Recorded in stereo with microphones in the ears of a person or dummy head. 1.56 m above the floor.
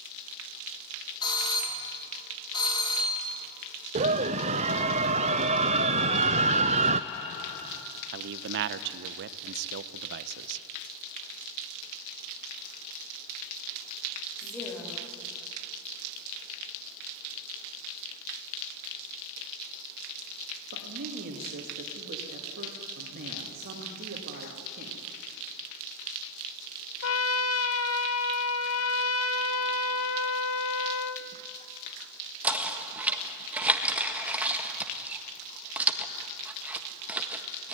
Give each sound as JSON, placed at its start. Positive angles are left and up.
{"t": 1.2, "sound": "a doorbell", "side_deg": 25, "distance_m": 2.5}
{"t": 4.0, "sound": "a scream", "side_deg": -35, "distance_m": 0.5}
{"t": 8.1, "sound": "a man speaking", "side_deg": -60, "distance_m": 0.8}
{"t": 14.4, "sound": "a woman speaking", "side_deg": 15, "distance_m": 7.5}
{"t": 20.7, "sound": "a man speaking", "side_deg": -50, "distance_m": 2.5}
{"t": 27.0, "sound": "a trumpet", "side_deg": 85, "distance_m": 0.7}
{"t": 32.4, "sound": "knocking", "side_deg": -5, "distance_m": 1.4}